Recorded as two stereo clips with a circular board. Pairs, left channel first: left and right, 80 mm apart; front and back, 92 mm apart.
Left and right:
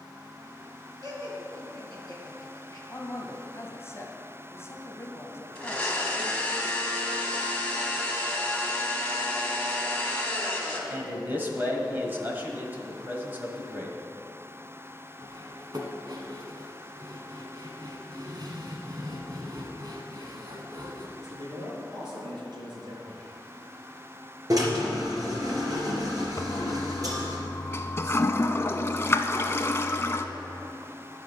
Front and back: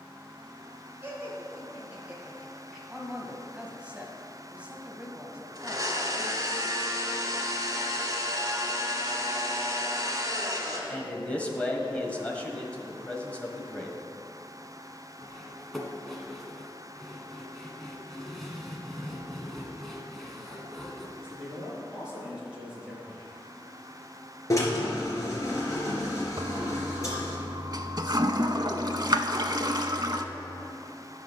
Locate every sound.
1.0 s laughter: 115° right, 3.5 m; by 2.8 s 100° right, 4 m
2.9 s a man speaking: 110° left, 1.7 m
5.5 s a blender: 155° left, 1.4 m
10.9 s a man speaking: 60° right, 1.5 m
15.2 s cutlery clinking: 85° right, 1.7 m
21.2 s a man speaking: 105° right, 4.5 m
24.5 s a drill: 55° right, 3.5 m
26.4 s a toilet flushing: 140° left, 0.6 m